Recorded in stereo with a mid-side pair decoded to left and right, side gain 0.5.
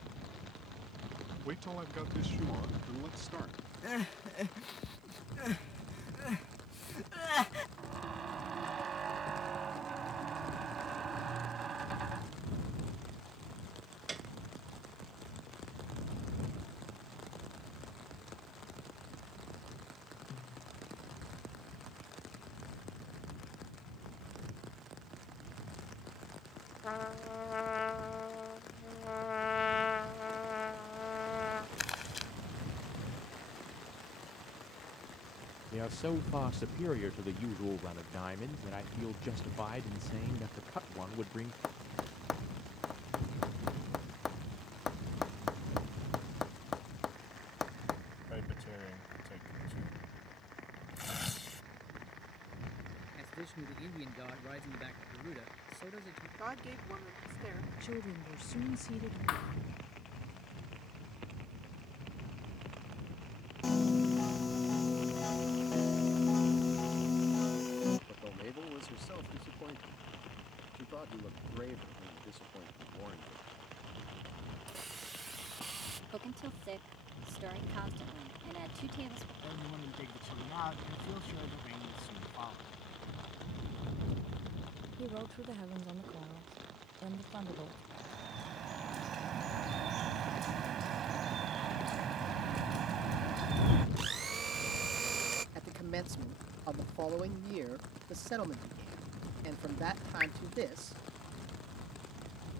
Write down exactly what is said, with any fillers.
Wait till I've got this shoe on, and let's start. They are so far superior to the usual run of diamonds that I feel justified in saying that the cut one would bring... Presbyterian, take two. As vision of the Indian god rides in the back of Garuda, so does it... God gave woman a stare. Children were soon seated... herself disappointed. She thought he looked braver when the disappointment warned her. Cook until thick, stirring constantly, and add two tablespoons. Everyone will dig the chili out and feel sure the rain will soon follow. He rode through the heavens on the clouds, and the thunderbolt. At the commencement of the following year, the settlement began, and from that time to this,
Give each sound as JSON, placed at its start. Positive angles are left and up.
{"t": 1.4, "sound": "a man speaking", "azimuth_deg": -35}
{"t": 3.8, "sound": "crying", "azimuth_deg": 25}
{"t": 7.8, "sound": "a squeak", "azimuth_deg": -45}
{"t": 14.1, "sound": "a piano", "azimuth_deg": -30}
{"t": 20.3, "sound": "a snare drum", "azimuth_deg": 45}
{"t": 26.8, "sound": "a trumpet", "azimuth_deg": 35}
{"t": 31.8, "sound": "crumpling", "azimuth_deg": 30}
{"t": 35.7, "sound": "a man speaking", "azimuth_deg": 20}
{"t": 41.6, "sound": "tapping", "azimuth_deg": 30}
{"t": 48.3, "sound": "tearing paper", "azimuth_deg": 20}
{"t": 53.2, "sound": "a man speaking", "azimuth_deg": -5}
{"t": 56.4, "sound": "a woman speaking", "azimuth_deg": -25}
{"t": 57.7, "sound": "a woman speaking", "azimuth_deg": 60}
{"t": 59.3, "sound": "a thud", "azimuth_deg": 65}
{"t": 63.6, "sound": "a piano", "azimuth_deg": 25}
{"t": 68.1, "sound": "a man speaking", "azimuth_deg": 25}
{"t": 74.7, "sound": "a hiss", "azimuth_deg": -30}
{"t": 76.1, "sound": "a woman speaking", "azimuth_deg": -50}
{"t": 79.4, "sound": "a man speaking", "azimuth_deg": 70}
{"t": 85.0, "sound": "a woman speaking", "azimuth_deg": -50}
{"t": 87.9, "sound": "dripping", "azimuth_deg": -55}
{"t": 94.0, "sound": "a blender", "azimuth_deg": -40}
{"t": 95.5, "sound": "a man speaking", "azimuth_deg": -70}
{"t": 100.2, "sound": "dripping", "azimuth_deg": 25}